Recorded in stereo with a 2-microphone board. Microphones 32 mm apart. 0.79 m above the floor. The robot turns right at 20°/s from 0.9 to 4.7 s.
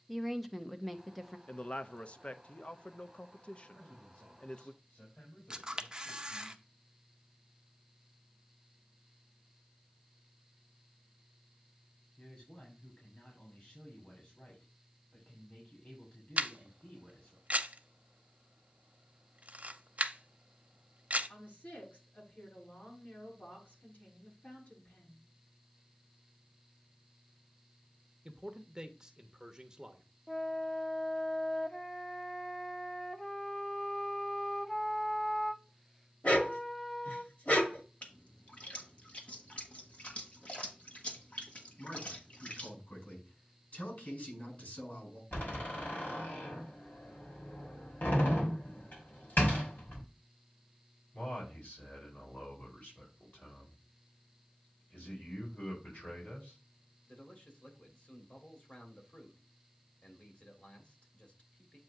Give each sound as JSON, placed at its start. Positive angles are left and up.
{"t": 0.1, "sound": "a woman speaking", "side_deg": -5, "distance_m": 0.7}
{"t": 1.5, "sound": "a man speaking", "side_deg": 35, "distance_m": 0.5}
{"t": 3.7, "sound": "a man speaking", "side_deg": 50, "distance_m": 3.5}
{"t": 5.5, "sound": "a camera shutter", "side_deg": -25, "distance_m": 0.7}
{"t": 12.2, "sound": "a man speaking", "side_deg": 40, "distance_m": 2.5}
{"t": 16.4, "sound": "a camera shutter", "side_deg": -45, "distance_m": 0.7}
{"t": 21.3, "sound": "a woman speaking", "side_deg": 50, "distance_m": 6.0}
{"t": 28.2, "sound": "a man speaking", "side_deg": -25, "distance_m": 0.6}
{"t": 30.3, "sound": "a flute", "side_deg": 10, "distance_m": 0.6}
{"t": 36.2, "sound": "a dog barking", "side_deg": 60, "distance_m": 1.4}
{"t": 38.0, "sound": "a splash", "side_deg": 40, "distance_m": 1.4}
{"t": 41.8, "sound": "a man speaking", "side_deg": 65, "distance_m": 6.0}
{"t": 45.3, "sound": "a door slam", "side_deg": 80, "distance_m": 3.0}
{"t": 51.1, "sound": "a man speaking", "side_deg": 70, "distance_m": 4.0}
{"t": 57.1, "sound": "a man speaking", "side_deg": 45, "distance_m": 2.0}